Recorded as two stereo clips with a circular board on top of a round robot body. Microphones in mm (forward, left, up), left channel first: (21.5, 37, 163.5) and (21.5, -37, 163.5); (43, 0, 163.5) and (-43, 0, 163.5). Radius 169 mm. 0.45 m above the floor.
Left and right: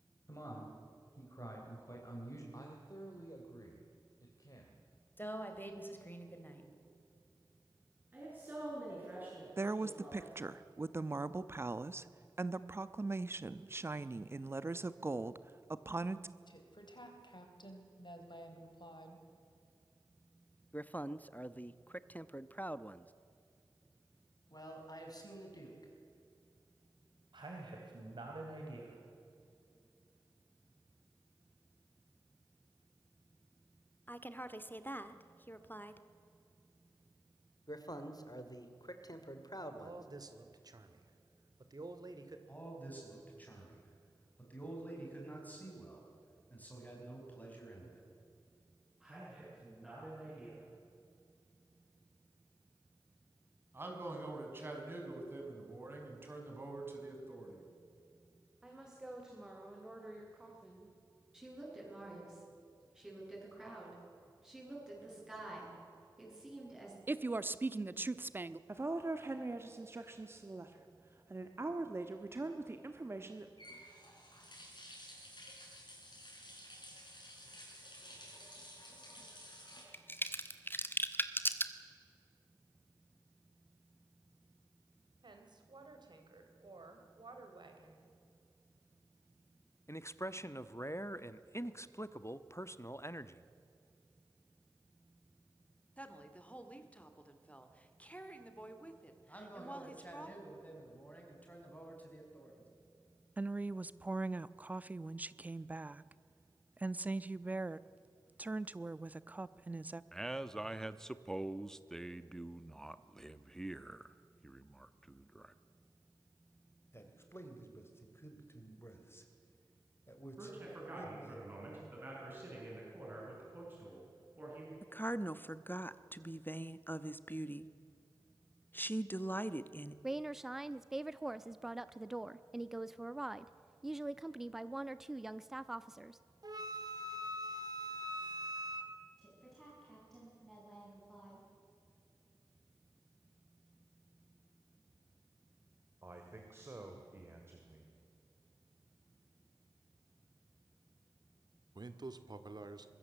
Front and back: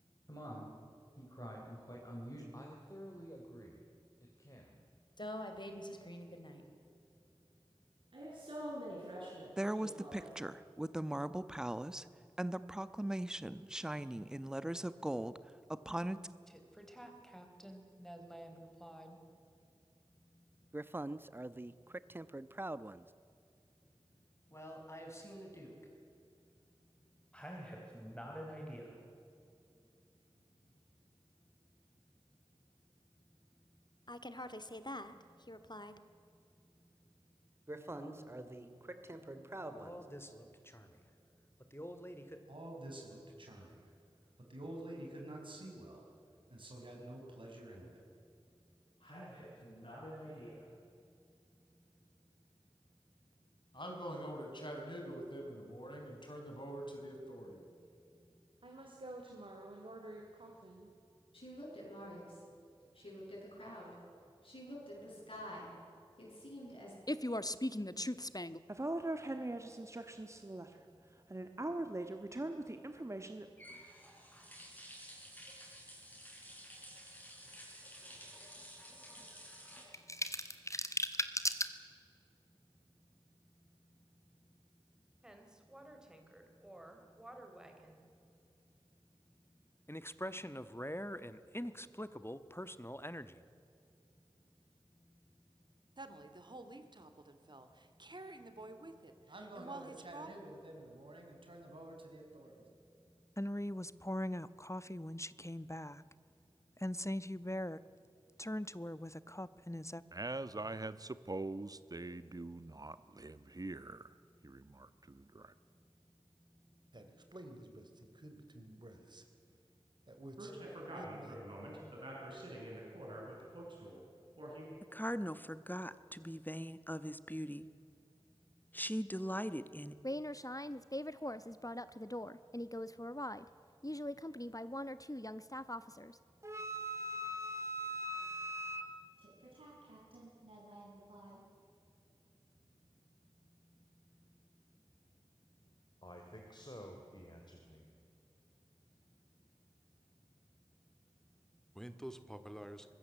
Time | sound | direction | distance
0.3 | a man speaking | 45° left | 4 m
2.5 | a man speaking | 50° left | 2.5 m
5.2 | a woman speaking | 25° left | 3 m
8.1 | a woman speaking | 155° right | 7 m
9.6 | a woman speaking | 105° right | 1.0 m
16.5 | a woman speaking | 85° left | 3.5 m
20.7 | a man speaking | 140° left | 0.9 m
24.5 | a man speaking | 55° left | 5.5 m
27.3 | a man speaking | 80° right | 3 m
34.1 | a woman speaking | 25° left | 1.5 m
37.7 | a man speaking | 120° left | 2.5 m
39.8 | a man speaking | 60° right | 2.5 m
42.5 | a man speaking | 160° left | 5 m
49.0 | a man speaking | 5° right | 10 m
53.7 | a man speaking | 30° right | 4.5 m
58.6 | a woman speaking | 170° right | 2.5 m
61.3 | a woman speaking | 5° right | 9.5 m
67.1 | a woman speaking | 30° right | 1.0 m
68.7 | a woman speaking | 135° right | 1.5 m
73.6 | a running tap | 70° left | 5.5 m
79.9 | a crack | 40° left | 1.6 m
85.2 | a woman speaking | 100° right | 3.5 m
89.9 | a man speaking | 50° left | 1.1 m
96.0 | a woman speaking | 160° left | 2.5 m
99.3 | a man speaking | 160° left | 4 m
103.4 | a woman speaking | 30° right | 0.8 m
110.1 | a man speaking | 170° left | 0.9 m
116.9 | a man speaking | 150° left | 3 m
120.4 | a man speaking | 155° right | 6 m
124.8 | a woman speaking | 50° left | 1.1 m
130.0 | a woman speaking | 5° right | 0.8 m
136.4 | a flute | 125° right | 1.6 m
139.2 | a woman speaking | 175° left | 4.5 m
146.0 | a man speaking | 35° right | 2.5 m
151.8 | a man speaking | 85° right | 1.7 m